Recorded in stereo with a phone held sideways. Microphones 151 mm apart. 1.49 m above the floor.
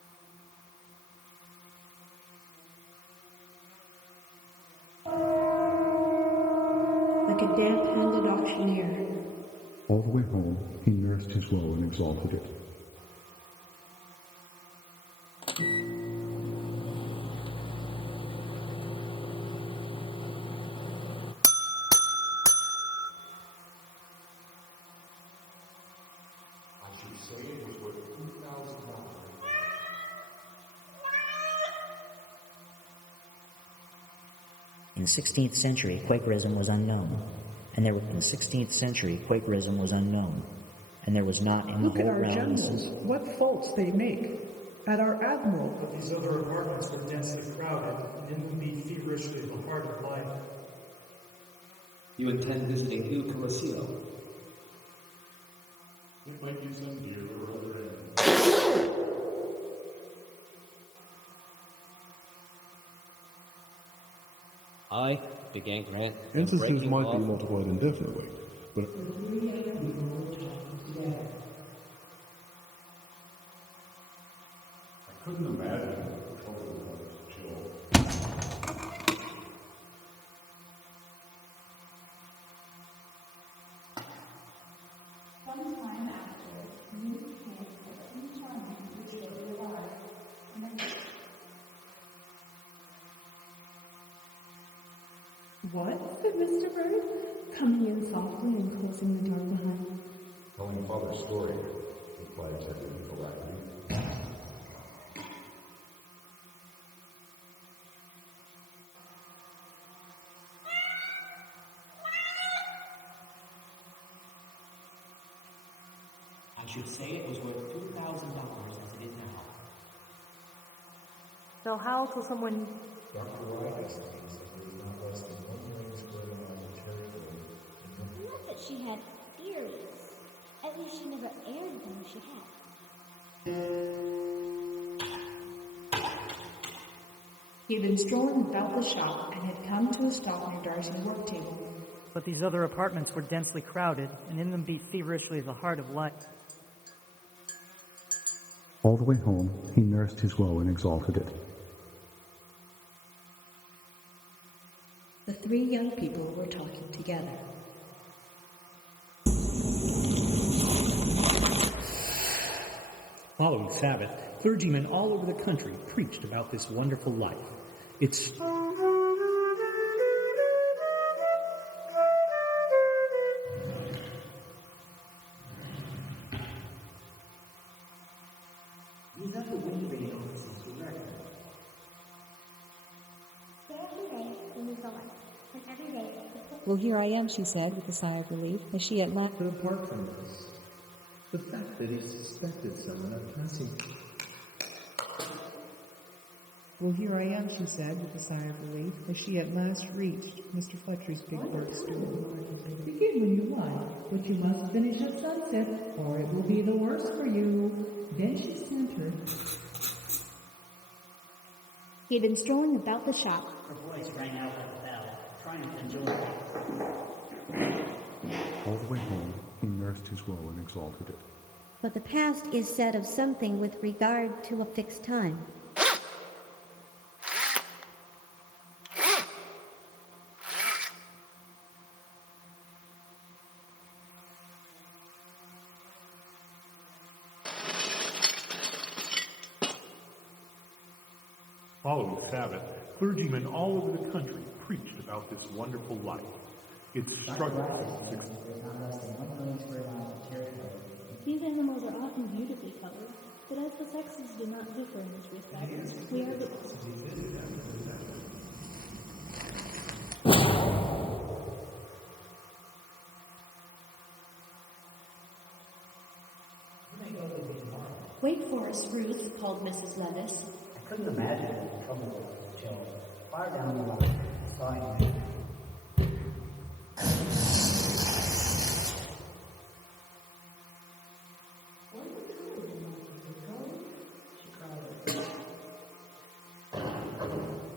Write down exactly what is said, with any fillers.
Like a damp-handed auctioneer. All the way home, he nursed his woe and exalted it. In sixteenth century Quakerism was unknown, and there in sixteenth century Quakerism was unknown, and there was not in Look the whole realm. Look at our generals, what faults they make. At our admiral. But these other apartments were densely crowded, and in them beat feverishly the heart of life. You intend visiting Il Coloseo? It might be some deer or other animals. I began Grant. Instances might law. be multiplied indefinitely, but I couldn't imagine the patrol was chill. Sometime after, news came that King Charming was still alive, and then What? said Mister Bird, coming in softly and closing the door behind him. Telling Father's story, replied Teddy with alacrity. I should say it was worth two thousand dollars as it is now. So how till someone... Doctor Wright estimates that there is not less than one million square miles of territory. Not that she had theories. At least she never aired them if she had. He had been strolling about the shop and had come to a stop near Darcy's work table. But these other apartments were densely crowded, and in them beat feverishly the heart of life. All the way home, he nursed his woe and exalted it. The three young people were talking together. Following Sabbath, clergymen all over the country preached about this wonderful life. It's... These are the wind radio since we learned. Every day we move on, and every day... Well, here I am, she said, with a sigh of relief, as she at last... But apart from this, the fact that he suspected someone of passing... Well, here I am, she said, with a sigh of relief, as she at last reached Mister Fletcher's big work stool. Begin when you want, but you must finish at sunset, or it will be the worse for you. Then she centered. He had been strolling about the shop. Her voice rang out like a bell, triumph and joy. All the way home, he nursed his woe and exalted it. But the past is said of something with regard to a fixed time. Following Sabbath, clergymen all over the country preached about this wonderful life. Its struggle. These animals are often beautifully colored, but as the sexes do not differ in this respect, we are the... Wake Forest Ruth, called Missus Levis. I couldn't imagine the trouble was until far down the line, sign.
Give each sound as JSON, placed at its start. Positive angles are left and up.
{"t": 5.0, "sound": "a siren", "side_deg": -45, "distance_m": 9.5}
{"t": 7.3, "sound": "a woman speaking", "side_deg": -65, "distance_m": 2.5}
{"t": 9.9, "sound": "a man speaking", "side_deg": 70, "distance_m": 0.8}
{"t": 15.4, "sound": "a microwave", "side_deg": 35, "distance_m": 0.6}
{"t": 21.4, "sound": "a buzzer", "side_deg": -25, "distance_m": 0.6}
{"t": 26.8, "sound": "a man speaking", "side_deg": -30, "distance_m": 6.5}
{"t": 29.4, "sound": "a cat meowing", "side_deg": -50, "distance_m": 2.5}
{"t": 35.0, "sound": "a man speaking", "side_deg": 60, "distance_m": 0.9}
{"t": 38.1, "sound": "a man speaking", "side_deg": -60, "distance_m": 0.8}
{"t": 41.8, "sound": "a woman speaking", "side_deg": -80, "distance_m": 1.4}
{"t": 45.8, "sound": "a man speaking", "side_deg": -70, "distance_m": 4.5}
{"t": 52.2, "sound": "a man speaking", "side_deg": -45, "distance_m": 3.0}
{"t": 56.2, "sound": "a man speaking", "side_deg": -40, "distance_m": 4.5}
{"t": 58.2, "sound": "a zipper", "side_deg": 0, "distance_m": 1.2}
{"t": 64.9, "sound": "a man speaking", "side_deg": -40, "distance_m": 0.9}
{"t": 66.3, "sound": "a man speaking", "side_deg": -50, "distance_m": 1.0}
{"t": 69.0, "sound": "a woman speaking", "side_deg": -40, "distance_m": 7.5}
{"t": 75.1, "sound": "a man speaking", "side_deg": -15, "distance_m": 10.0}
{"t": 77.9, "sound": "a thud", "side_deg": 0, "distance_m": 1.3}
{"t": 83.8, "sound": "a splash", "side_deg": -30, "distance_m": 3.0}
{"t": 85.5, "sound": "a woman speaking", "side_deg": -40, "distance_m": 9.5}
{"t": 90.8, "sound": "a gunshot", "side_deg": -70, "distance_m": 8.5}
{"t": 95.6, "sound": "a woman speaking", "side_deg": 75, "distance_m": 2.5}
{"t": 100.6, "sound": "a man speaking", "side_deg": -35, "distance_m": 5.0}
{"t": 103.9, "sound": "a thud", "side_deg": -75, "distance_m": 9.5}
{"t": 110.7, "sound": "a cat meowing", "side_deg": -45, "distance_m": 1.9}
{"t": 116.6, "sound": "a man speaking", "side_deg": 50, "distance_m": 3.5}
{"t": 121.7, "sound": "a woman speaking", "side_deg": 15, "distance_m": 1.1}
{"t": 123.1, "sound": "a man speaking", "side_deg": 70, "distance_m": 6.0}
{"t": 128.2, "sound": "a woman speaking", "side_deg": -40, "distance_m": 1.4}
{"t": 133.5, "sound": "a guitar", "side_deg": -65, "distance_m": 4.5}
{"t": 135.0, "sound": "typing on a keyboard", "side_deg": -40, "distance_m": 6.0}
{"t": 137.7, "sound": "a woman speaking", "side_deg": 65, "distance_m": 2.5}
{"t": 142.2, "sound": "a man speaking", "side_deg": -10, "distance_m": 0.6}
{"t": 146.2, "sound": "a clink", "side_deg": -30, "distance_m": 1.0}
{"t": 148.8, "sound": "a man speaking", "side_deg": 20, "distance_m": 0.5}
{"t": 155.3, "sound": "a woman speaking", "side_deg": 80, "distance_m": 2.0}
{"t": 159.3, "sound": "crumpling", "side_deg": -40, "distance_m": 1.0}
{"t": 161.8, "sound": "a hiss", "side_deg": -70, "distance_m": 2.5}
{"t": 163.4, "sound": "a man speaking", "side_deg": -75, "distance_m": 0.9}
{"t": 168.4, "sound": "a flute", "side_deg": -20, "distance_m": 0.9}
{"t": 173.4, "sound": "a drawer", "side_deg": -25, "distance_m": 7.0}
{"t": 179.1, "sound": "a man speaking", "side_deg": -20, "distance_m": 5.0}
{"t": 183.7, "sound": "a woman speaking", "side_deg": -15, "distance_m": 2.5}
{"t": 186.7, "sound": "a woman speaking", "side_deg": -40, "distance_m": 0.6}
{"t": 189.4, "sound": "a man speaking", "side_deg": -80, "distance_m": 1.6}
{"t": 193.8, "sound": "a clap", "side_deg": -75, "distance_m": 3.0}
{"t": 195.2, "sound": "a snare drum", "side_deg": -30, "distance_m": 4.5}
{"t": 196.8, "sound": "a woman speaking", "side_deg": -55, "distance_m": 1.3}
{"t": 201.3, "sound": "a woman speaking", "side_deg": -15, "distance_m": 5.0}
{"t": 202.9, "sound": "a woman speaking", "side_deg": -85, "distance_m": 1.8}
{"t": 209.3, "sound": "writing", "side_deg": -45, "distance_m": 1.4}
{"t": 212.1, "sound": "a woman speaking", "side_deg": 55, "distance_m": 0.6}
{"t": 213.7, "sound": "a man speaking", "side_deg": 20, "distance_m": 5.0}
{"t": 215.6, "sound": "footsteps", "side_deg": -30, "distance_m": 1.7}
{"t": 218.7, "sound": "a man speaking", "side_deg": 15, "distance_m": 1.0}
{"t": 221.8, "sound": "a woman speaking", "side_deg": -65, "distance_m": 0.8}
{"t": 225.8, "sound": "keys jangling", "side_deg": -10, "distance_m": 0.7}
{"t": 237.4, "sound": "dishes clattering", "side_deg": 5, "distance_m": 0.8}
{"t": 241.8, "sound": "a man speaking", "side_deg": -10, "distance_m": 1.7}
{"t": 247.3, "sound": "a man speaking", "side_deg": 5, "distance_m": 6.5}
{"t": 251.3, "sound": "a woman speaking", "side_deg": 45, "distance_m": 1.2}
{"t": 255.5, "sound": "a man speaking", "side_deg": -50, "distance_m": 7.5}
{"t": 257.1, "sound": "crumpling", "side_deg": -65, "distance_m": 1.7}
{"t": 260.2, "sound": "a whoosh", "side_deg": 35, "distance_m": 1.1}
{"t": 266.9, "sound": "a man speaking", "side_deg": -35, "distance_m": 7.5}
{"t": 268.2, "sound": "a woman speaking", "side_deg": -55, "distance_m": 2.5}
{"t": 270.8, "sound": "a man speaking", "side_deg": 15, "distance_m": 7.0}
{"t": 274.0, "sound": "a thud", "side_deg": -45, "distance_m": 1.6}
{"t": 277.0, "sound": "tearing paper", "side_deg": -25, "distance_m": 3.5}
{"t": 281.9, "sound": "a woman speaking", "side_deg": -10, "distance_m": 9.0}
{"t": 285.1, "sound": "a snare drum", "side_deg": 70, "distance_m": 4.5}
{"t": 286.7, "sound": "a sliding door", "side_deg": -30, "distance_m": 3.0}